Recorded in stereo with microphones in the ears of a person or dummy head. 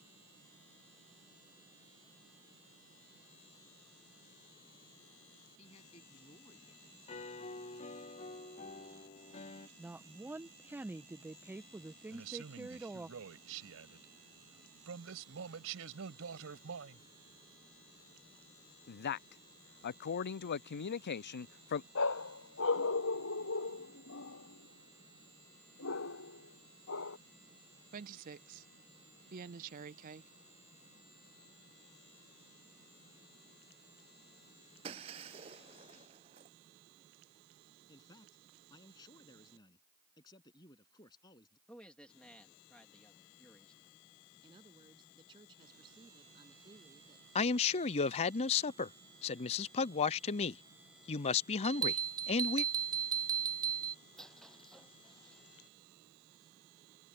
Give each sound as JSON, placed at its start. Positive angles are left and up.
{"t": 5.6, "sound": "a man speaking", "side_deg": 40}
{"t": 7.1, "sound": "a piano", "side_deg": 40}
{"t": 9.8, "sound": "a woman speaking", "side_deg": -15}
{"t": 12.1, "sound": "a man speaking", "side_deg": -75}
{"t": 18.9, "sound": "a man speaking", "side_deg": 50}
{"t": 21.9, "sound": "a dog barking", "side_deg": 75}
{"t": 27.9, "sound": "a woman speaking", "side_deg": -40}
{"t": 34.8, "sound": "breaking glass", "side_deg": -30}
{"t": 37.9, "sound": "a man speaking", "side_deg": 30}
{"t": 41.7, "sound": "a man speaking", "side_deg": 10}
{"t": 44.4, "sound": "a woman speaking", "side_deg": -20}
{"t": 47.4, "sound": "a man speaking", "side_deg": 40}
{"t": 51.6, "sound": "a bell", "side_deg": -15}
{"t": 54.1, "sound": "a squeak", "side_deg": 5}